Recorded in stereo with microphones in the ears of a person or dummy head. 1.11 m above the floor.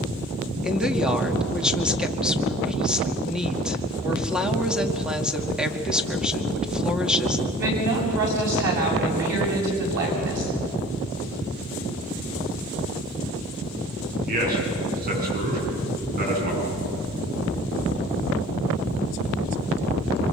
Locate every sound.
0.6 s a woman speaking: 5° right (ahead or behind), 2.5 m
7.6 s a woman speaking: 60° right (ahead or behind), 7.5 m
14.3 s a man speaking: 55° right (ahead or behind), 9.5 m